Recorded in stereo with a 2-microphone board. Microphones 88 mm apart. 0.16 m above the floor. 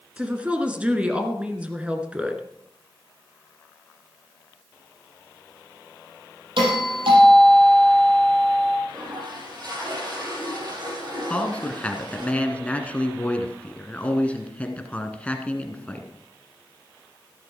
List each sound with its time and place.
0.2 s a woman speaking: 15° right (ahead or behind), 1.9 m
6.6 s a doorbell: 70° right (ahead or behind), 5.5 m
8.9 s a toilet flushing: 50° right (ahead or behind), 6 m
11.3 s a man speaking: 15° left (ahead or behind), 1.6 m